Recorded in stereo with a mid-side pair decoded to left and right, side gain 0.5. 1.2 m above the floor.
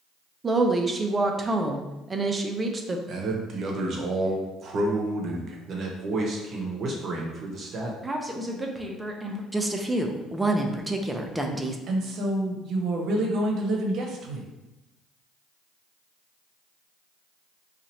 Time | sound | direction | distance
0.4 | a woman speaking | 30° right | 0.6 m
3.1 | a man speaking | 55° right | 0.9 m
5.7 | a man speaking | 55° right | 0.8 m
8.0 | a woman speaking | 15° right | 0.8 m
9.5 | a woman speaking | 10° right | 0.6 m
11.9 | a woman speaking | 65° right | 0.9 m